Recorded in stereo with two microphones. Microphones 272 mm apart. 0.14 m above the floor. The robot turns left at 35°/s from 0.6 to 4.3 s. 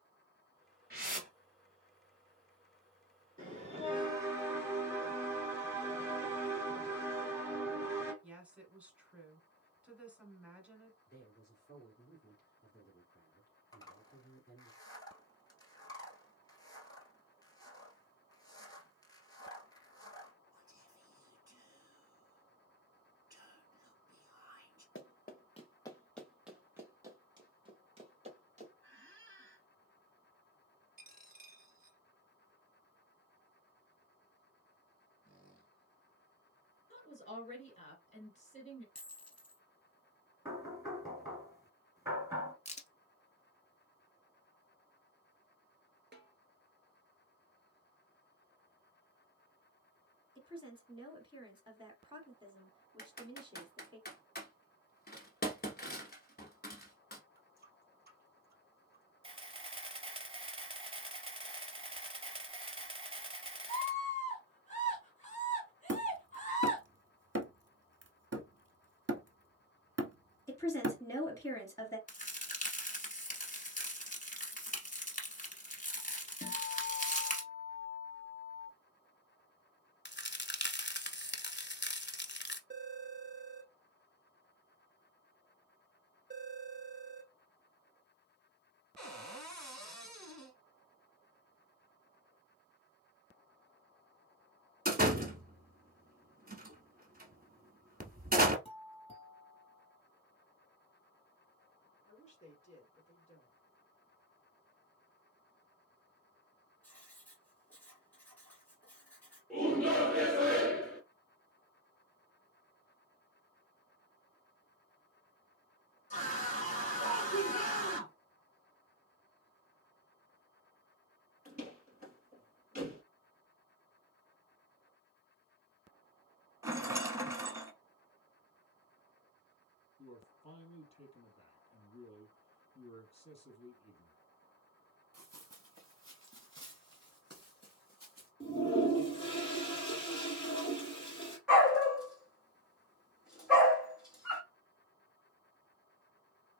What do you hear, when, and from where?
0.9 s a whoosh: 35° right (ahead or behind), 1.7 m; by 1.3 s 25° right (ahead or behind), 1.7 m
3.4 s a bell: 135° right, 1.4 m; by 8.1 s 165° right, 1.4 m
8.2 s a woman speaking: 5° right (ahead or behind), 1.0 m
11.1 s a man speaking: 15° left (ahead or behind), 2 m
13.7 s a zipper: 15° left (ahead or behind), 1.0 m
20.5 s whispering: 15° right (ahead or behind), 1.9 m
24.9 s running footsteps: 45° left (ahead or behind), 0.9 m; by 28.7 s 25° right (ahead or behind), 2.5 m
28.8 s a squeak: 45° right (ahead or behind), 0.7 m
31.0 s a dropped coin: 35° right (ahead or behind), 0.8 m
35.2 s a squeak: 30° left (ahead or behind), 1.3 m
36.9 s a woman speaking: 25° left (ahead or behind), 1.9 m
39.0 s a dropped coin: 65° left (ahead or behind), 1.6 m
40.5 s knocking: 10° right (ahead or behind), 1.1 m
42.6 s a crack: 25° left (ahead or behind), 0.8 m
46.1 s a snare drum: 40° right (ahead or behind), 1.0 m
50.4 s a woman speaking: 20° right (ahead or behind), 1.3 m
53.0 s typing on a keyboard: 35° left (ahead or behind), 1.0 m
57.4 s a running tap: 40° right (ahead or behind), 2.5 m
59.2 s a camera shutter: 20° right (ahead or behind), 0.6 m
63.7 s a scream: 25° left (ahead or behind), 1.9 m
65.9 s hammering: 60° right (ahead or behind), 0.8 m
70.5 s a woman speaking: 10° left (ahead or behind), 2.5 m
72.1 s a crack: 30° left (ahead or behind), 1.1 m
76.4 s a guitar: 20° left (ahead or behind), 0.8 m
80.0 s a crack: 40° left (ahead or behind), 0.6 m
82.7 s a phone ringing: 40° right (ahead or behind), 0.8 m
89.0 s a cupboard door: centre (ahead or behind), 1.2 m
94.8 s a door slam: 35° right (ahead or behind), 0.8 m
98.7 s a doorbell: 20° left (ahead or behind), 1.5 m
102.0 s a woman speaking: 25° left (ahead or behind), 1.7 m
106.8 s writing: 5° left (ahead or behind), 1.8 m
109.5 s a shout: centre (ahead or behind), 2 m
116.1 s a scream: 30° left (ahead or behind), 1.3 m
121.5 s a door slam: 35° right (ahead or behind), 2.5 m
126.6 s a rattle: 10° right (ahead or behind), 0.6 m
130.0 s a man speaking: 20° left (ahead or behind), 1.1 m
135.1 s running footsteps: 65° right (ahead or behind), 1.0 m; by 138.3 s 35° right (ahead or behind), 2.5 m
138.4 s a toilet flushing: 20° left (ahead or behind), 1.6 m
141.5 s a dog barking: 5° right (ahead or behind), 1.7 m